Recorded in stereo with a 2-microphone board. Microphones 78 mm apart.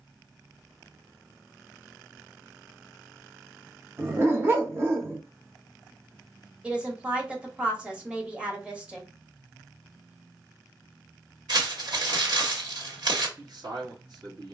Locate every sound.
4.0 s a dog barking: 35° right (ahead or behind), 0.7 m
6.6 s a woman speaking: 15° right (ahead or behind), 1.1 m
11.5 s crumpling: 65° right (ahead or behind), 1.4 m
13.4 s a man speaking: 60° right (ahead or behind), 1.7 m